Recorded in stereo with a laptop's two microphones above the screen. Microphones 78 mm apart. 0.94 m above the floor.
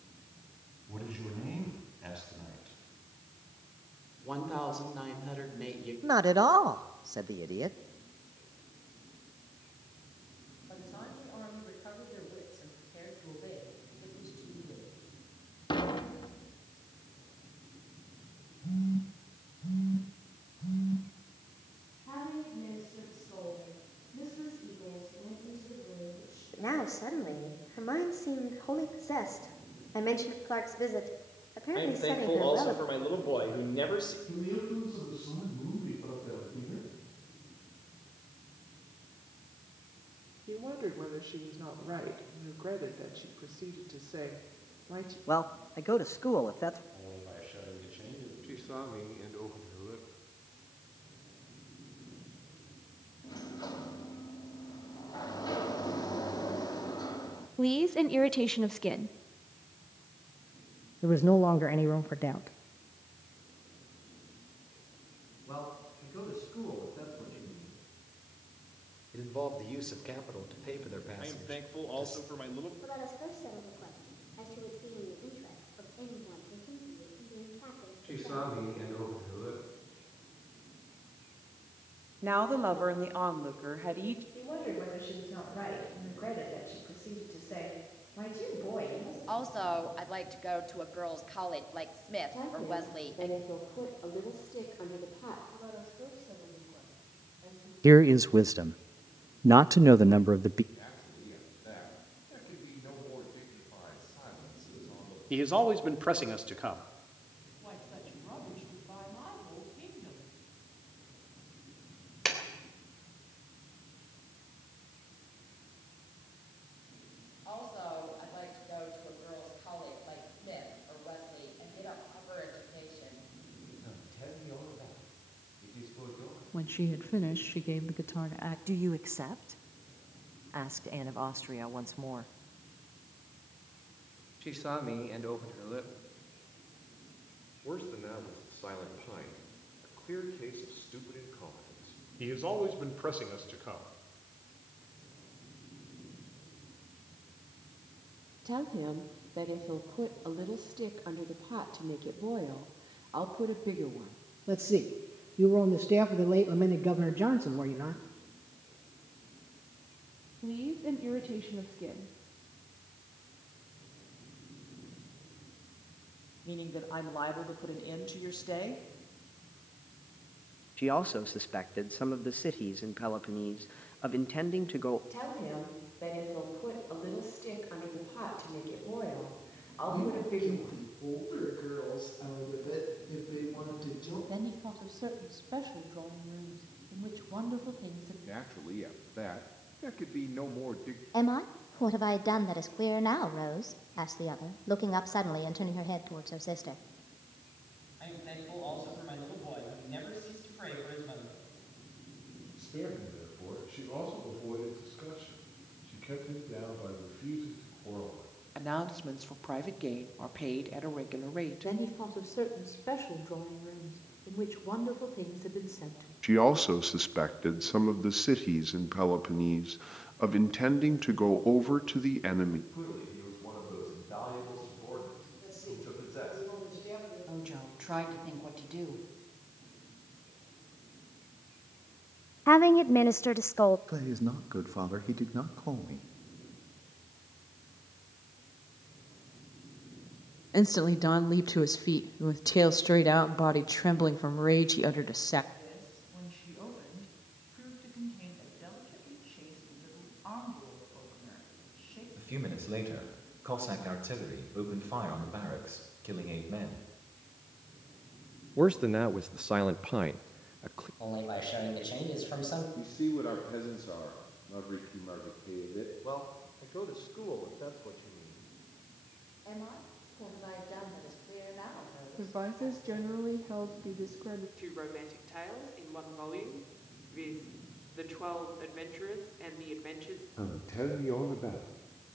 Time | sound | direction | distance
0.9 | a man speaking | 10° right (ahead or behind) | 3 m
4.2 | a woman speaking | centre (ahead or behind) | 3 m
6.0 | a man speaking | 55° right (ahead or behind) | 0.7 m
10.7 | a woman speaking | 50° left (ahead or behind) | 6.5 m
15.7 | dishes clattering | 80° left | 0.9 m
18.6 | a phone buzzing | 55° left (ahead or behind) | 4 m
22.1 | a woman speaking | 45° left (ahead or behind) | 8.5 m
26.5 | a woman speaking | 45° left (ahead or behind) | 2 m
31.8 | a man speaking | 75° left (ahead or behind) | 3 m
34.3 | a man speaking | 75° left (ahead or behind) | 8.5 m
40.5 | a woman speaking | 55° right (ahead or behind) | 2.5 m
45.3 | a man speaking | 35° left (ahead or behind) | 1.1 m
46.9 | a man speaking | 10° right (ahead or behind) | 2.5 m
48.4 | a man speaking | 5° right (ahead or behind) | 2.5 m
53.2 | a sliding door | 60° left (ahead or behind) | 1.1 m
57.6 | a woman speaking | 5° left (ahead or behind) | 0.9 m
61.0 | a man speaking | 30° left (ahead or behind) | 0.6 m
65.5 | a man speaking | 45° left (ahead or behind) | 8 m
69.1 | a man speaking | 5° left (ahead or behind) | 3.5 m
71.2 | a man speaking | 15° left (ahead or behind) | 1.7 m
72.8 | a woman speaking | 50° left (ahead or behind) | 3.5 m
78.0 | a man speaking | 10° left (ahead or behind) | 10 m
82.2 | a woman speaking | 30° right (ahead or behind) | 1.4 m
84.3 | a woman speaking | 35° left (ahead or behind) | 5 m
89.3 | a woman speaking | 5° left (ahead or behind) | 2.5 m
92.3 | a woman speaking | 50° left (ahead or behind) | 3 m
95.5 | a woman speaking | 45° right (ahead or behind) | 5 m
97.8 | a man speaking | 50° right (ahead or behind) | 0.5 m
100.7 | a man speaking | 65° left (ahead or behind) | 6 m
105.3 | a man speaking | 15° right (ahead or behind) | 2 m
107.6 | a woman speaking | 10° left (ahead or behind) | 8.5 m
112.2 | a clap | 5° left (ahead or behind) | 3.5 m
117.5 | a woman speaking | 80° left | 6.5 m
123.8 | a man speaking | 65° left (ahead or behind) | 5 m
126.5 | a woman speaking | 35° left (ahead or behind) | 0.7 m
128.7 | a woman speaking | 35° right (ahead or behind) | 0.8 m
134.4 | a man speaking | centre (ahead or behind) | 1.8 m
137.6 | a man speaking | 25° left (ahead or behind) | 3 m
142.2 | a man speaking | 20° right (ahead or behind) | 4 m
148.4 | a woman speaking | 70° right (ahead or behind) | 1.4 m
154.5 | a man speaking | 30° right (ahead or behind) | 0.9 m
160.4 | a woman speaking | 20° right (ahead or behind) | 2 m
166.4 | a man speaking | 70° left (ahead or behind) | 2.0 m
170.8 | a man speaking | 20° left (ahead or behind) | 0.7 m
175.1 | a woman speaking | 35° left (ahead or behind) | 5 m
179.9 | a woman speaking | 85° left | 7 m
184.3 | a woman speaking | 60° right (ahead or behind) | 2 m
188.2 | a man speaking | 5° left (ahead or behind) | 1.1 m
191.1 | a woman speaking | 55° left (ahead or behind) | 1.1 m
198.0 | a man speaking | 25° left (ahead or behind) | 7.5 m
202.6 | a man speaking | 10° left (ahead or behind) | 6.5 m
208.6 | a woman speaking | centre (ahead or behind) | 2 m
211.6 | a woman speaking | 35° left (ahead or behind) | 3 m
216.2 | a man speaking | 5° right (ahead or behind) | 1.2 m
222.7 | a man speaking | 45° left (ahead or behind) | 5.5 m
225.4 | a man speaking | 45° left (ahead or behind) | 7 m
227.3 | a woman speaking | 10° right (ahead or behind) | 4.5 m
232.5 | a woman speaking | 35° left (ahead or behind) | 0.5 m
233.9 | a man speaking | 45° right (ahead or behind) | 1.4 m
240.5 | a woman speaking | 55° left (ahead or behind) | 0.9 m
245.5 | a woman speaking | 5° left (ahead or behind) | 7.5 m
252.2 | a man speaking | 30° right (ahead or behind) | 4.5 m
258.6 | a man speaking | 10° right (ahead or behind) | 0.5 m
261.0 | a man speaking | 75° left (ahead or behind) | 4.5 m
262.8 | a man speaking | 60° left (ahead or behind) | 2.5 m
266.0 | a man speaking | 70° left (ahead or behind) | 3 m
269.4 | a woman speaking | 60° left (ahead or behind) | 5 m
272.2 | a woman speaking | 45° right (ahead or behind) | 1.7 m
274.6 | a woman speaking | 5° right (ahead or behind) | 2.5 m
280.4 | a man speaking | 40° left (ahead or behind) | 2.5 m